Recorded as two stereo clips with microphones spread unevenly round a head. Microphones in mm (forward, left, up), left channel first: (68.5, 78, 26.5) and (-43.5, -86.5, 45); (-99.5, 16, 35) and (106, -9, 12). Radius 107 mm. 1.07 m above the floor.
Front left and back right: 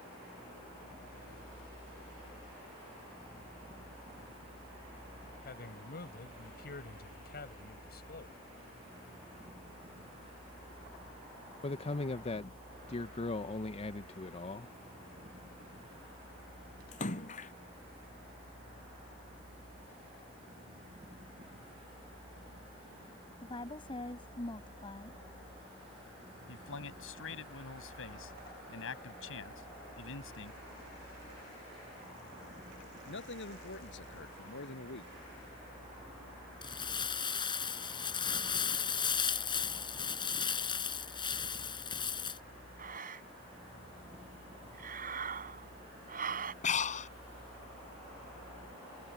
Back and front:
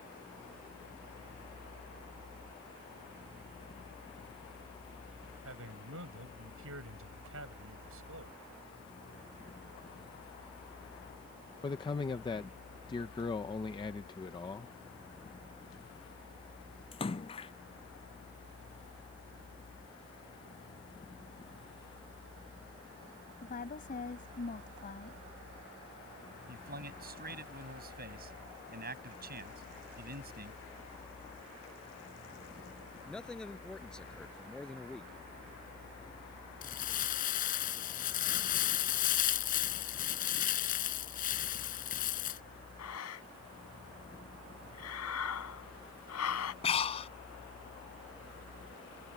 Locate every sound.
5.5 s a man speaking: 15° left
11.6 s a man speaking: 105° left
16.9 s a splash: 110° left
23.4 s a woman speaking: 125° left
26.5 s a man speaking: 40° left
33.1 s a man speaking: 85° left
36.6 s crumpling: 125° left
42.8 s breathing: 175° right
46.6 s breathing: 110° left